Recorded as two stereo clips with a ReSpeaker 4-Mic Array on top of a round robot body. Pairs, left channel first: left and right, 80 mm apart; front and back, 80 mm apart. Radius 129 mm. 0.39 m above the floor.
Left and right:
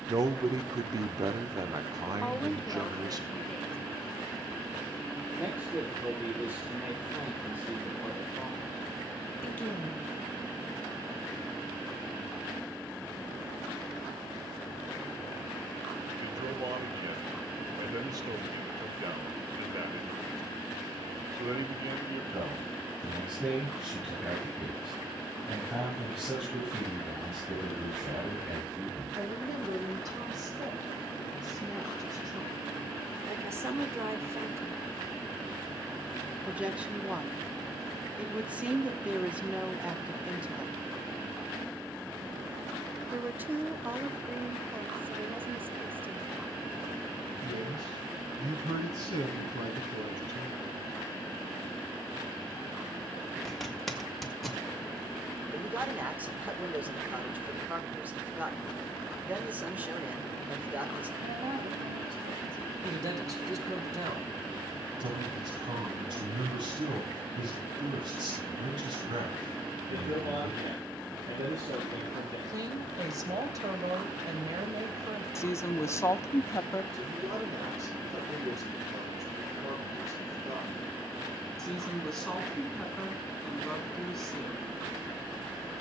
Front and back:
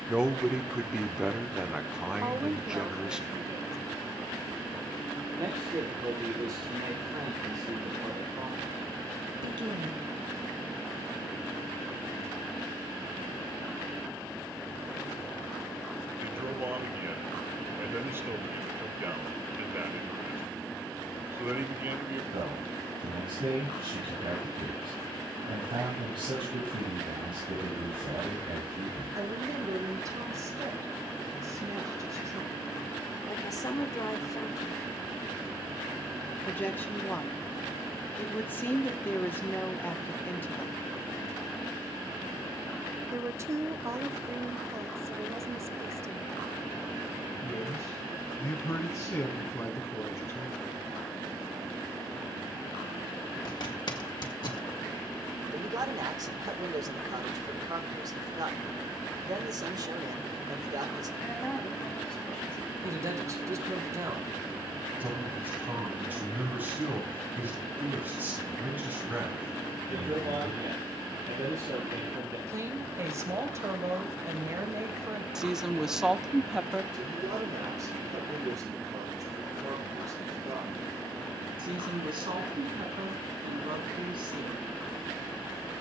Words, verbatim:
Nobody could be better than a kind and generous people. Next difficulty is to make Franklin see the public father. Begin. He drove on again, and then the snowman took down and that increased. So then he began to be afraid. The next day, she took out the kids, and found them such good feeding grounds that they grew fat and healthy. A really, really tall stick smashed his trunk. Like a summer dried fountain. Objection one. It would seem that there is no active intellect. There were two olive green heads, so there wasn't a space to it. Yes, you've heard it said, replied the coadjutor. When he got an axe and cut windows in the cottage for the carpenters, he forgot me. Then the sun shone in, and he got his... Can I borrow your pen and expressions? He's a dentist, just come to town. Double his tongue must remember still his bursts of righteous wrath. They drove on again, and then the snowman turned down. Clean a small turbot and marinate for an season with salt and pepper. So he got an axe and cut windows in the cottage for the carpenters had forgotten me. Season with salt and pepper and rub through a sieve.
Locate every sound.
0.1 s a man speaking: 100° right, 1.1 m
2.2 s a woman speaking: 165° left, 1.2 m
5.3 s a man speaking: 150° right, 3 m
9.4 s a woman speaking: 165° left, 3 m
16.2 s a man speaking: 120° right, 2 m
22.3 s a man speaking: 170° right, 8.5 m
29.1 s a woman speaking: 130° right, 7 m
33.3 s a woman speaking: 35° right, 2 m
36.5 s a woman speaking: 30° right, 1.5 m
43.1 s a woman speaking: 145° right, 1.0 m
47.4 s a man speaking: 50° right, 5 m
53.5 s a zipper: straight ahead, 2 m
55.5 s a man speaking: 155° right, 1.7 m
61.2 s a woman speaking: 80° right, 4 m
62.8 s a man speaking: 130° right, 5 m
65.0 s a man speaking: 110° right, 7.5 m
69.9 s a man speaking: 130° right, 7.5 m
72.5 s a woman speaking: 130° right, 2.5 m
75.3 s a woman speaking: 100° left, 1.0 m
76.9 s a man speaking: 135° right, 8 m
81.6 s a woman speaking: straight behind, 5.5 m